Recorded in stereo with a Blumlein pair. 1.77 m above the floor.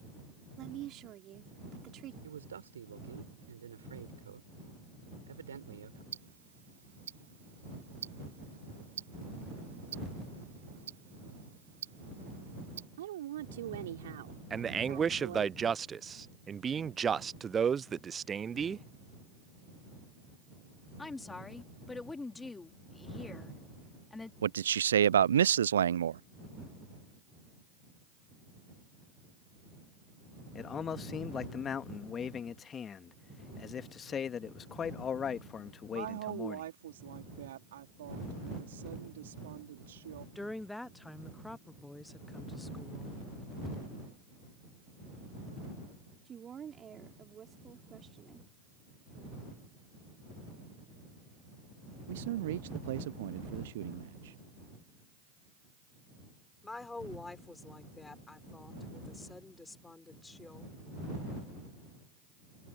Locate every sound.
0.6 s a woman speaking: 35° right
2.2 s a man speaking: 70° right
6.1 s ticking: 65° right
13.0 s a woman speaking: 60° right
14.5 s a man speaking: 20° right
21.0 s a woman speaking: 10° left
24.4 s a man speaking: 65° right
30.6 s a man speaking: 25° left
35.9 s a woman speaking: 60° right
40.4 s a woman speaking: 5° left
46.2 s a woman speaking: 20° right
52.1 s a man speaking: 55° right
56.6 s a woman speaking: 10° left